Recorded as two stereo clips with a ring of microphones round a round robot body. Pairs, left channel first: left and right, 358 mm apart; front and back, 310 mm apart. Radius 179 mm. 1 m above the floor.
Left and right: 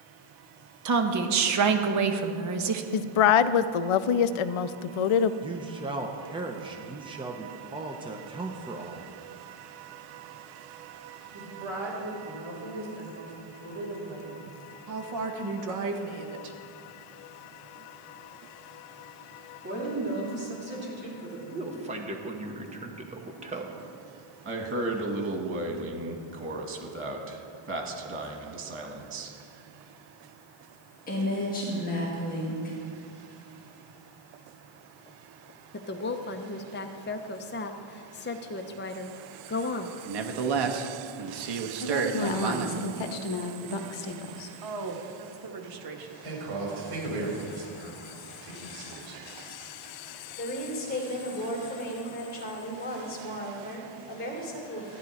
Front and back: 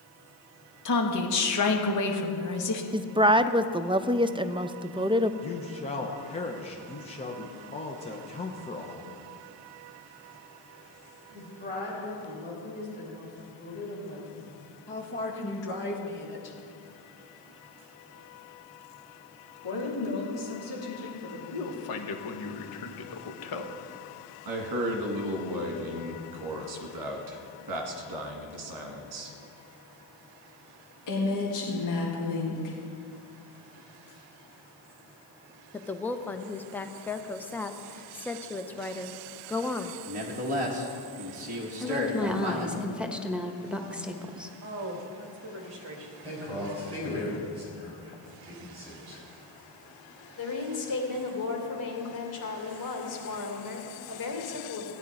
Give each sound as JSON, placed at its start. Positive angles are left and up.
{"t": 0.8, "sound": "a woman speaking", "azimuth_deg": -45, "distance_m": 1.1}
{"t": 2.9, "sound": "a woman speaking", "azimuth_deg": 105, "distance_m": 0.5}
{"t": 5.4, "sound": "a man speaking", "azimuth_deg": -35, "distance_m": 0.8}
{"t": 11.3, "sound": "a woman speaking", "azimuth_deg": -70, "distance_m": 3.5}
{"t": 14.9, "sound": "a woman speaking", "azimuth_deg": -55, "distance_m": 1.2}
{"t": 19.6, "sound": "a woman speaking", "azimuth_deg": -25, "distance_m": 2.5}
{"t": 21.5, "sound": "a man speaking", "azimuth_deg": -20, "distance_m": 1.1}
{"t": 24.4, "sound": "a man speaking", "azimuth_deg": -145, "distance_m": 1.5}
{"t": 31.1, "sound": "a woman speaking", "azimuth_deg": 25, "distance_m": 1.7}
{"t": 35.7, "sound": "a woman speaking", "azimuth_deg": 80, "distance_m": 0.6}
{"t": 40.0, "sound": "a man speaking", "azimuth_deg": -110, "distance_m": 1.1}
{"t": 41.8, "sound": "a woman speaking", "azimuth_deg": 95, "distance_m": 1.2}
{"t": 44.6, "sound": "a woman speaking", "azimuth_deg": -125, "distance_m": 1.4}
{"t": 46.2, "sound": "a man speaking", "azimuth_deg": -105, "distance_m": 4.0}
{"t": 50.4, "sound": "a woman speaking", "azimuth_deg": 25, "distance_m": 3.0}